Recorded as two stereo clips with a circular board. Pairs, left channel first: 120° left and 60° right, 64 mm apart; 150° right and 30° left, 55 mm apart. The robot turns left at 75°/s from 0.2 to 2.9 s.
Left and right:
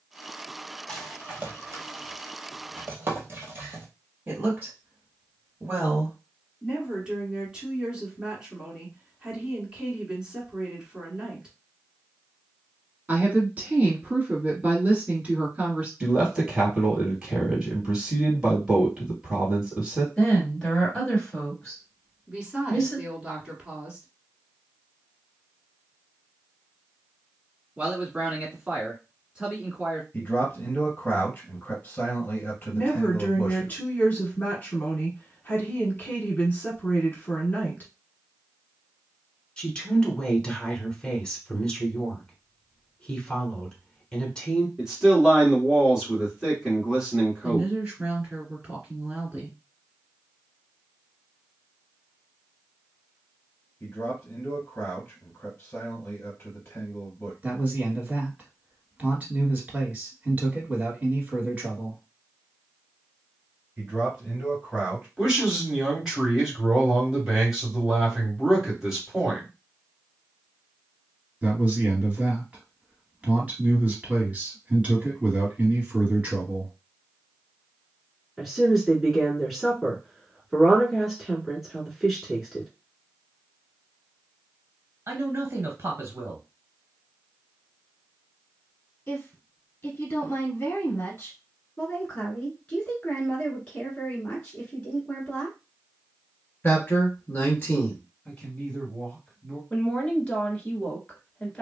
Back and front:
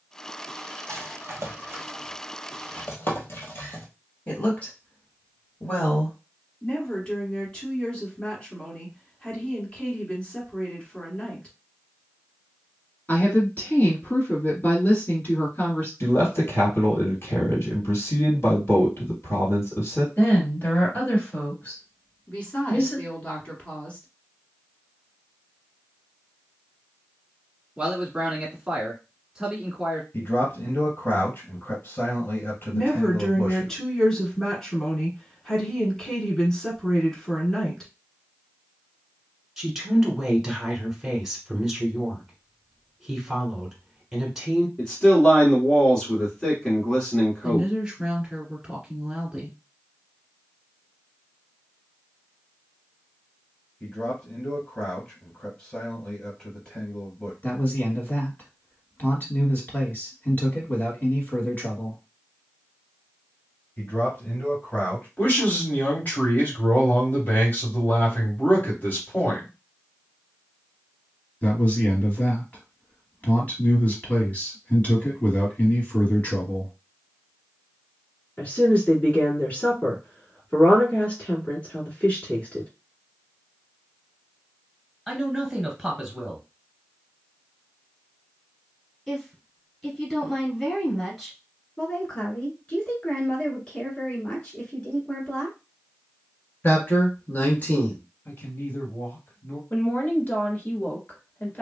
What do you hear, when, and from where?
0.9 s a rattle: 40° left, 1.2 m; by 3.9 s 110° right, 1.2 m
4.3 s a woman speaking: 115° right, 1.5 m
6.6 s a woman speaking: 120° right, 1.6 m
13.1 s a woman speaking: 115° right, 1.9 m
16.0 s a man speaking: 140° right, 2.0 m
20.2 s a woman speaking: 165° right, 2 m
22.3 s a woman speaking: 120° right, 1.4 m
27.8 s a man speaking: 15° right, 1.5 m
30.1 s a man speaking: 175° left, 1.9 m
32.7 s a woman speaking: 135° left, 1.4 m
39.6 s a woman speaking: 95° left, 1.0 m
44.8 s a man speaking: 120° right, 1.4 m
47.4 s a woman speaking: 25° right, 1.7 m
53.8 s a man speaking: 155° left, 1.4 m
57.4 s a man speaking: 120° right, 1.6 m
63.8 s a man speaking: 135° right, 2.5 m
65.2 s a man speaking: 140° right, 2 m
71.4 s a man speaking: 115° right, 1.9 m
78.4 s a woman speaking: 145° right, 1.8 m
85.1 s a man speaking: 60° right, 1.4 m
89.1 s a woman speaking: 130° left, 1.3 m
91.8 s a woman speaking: 175° left, 1.2 m
96.6 s a man speaking: 170° left, 1.9 m
98.2 s a man speaking: 170° right, 2 m
99.7 s a woman speaking: straight behind, 1.5 m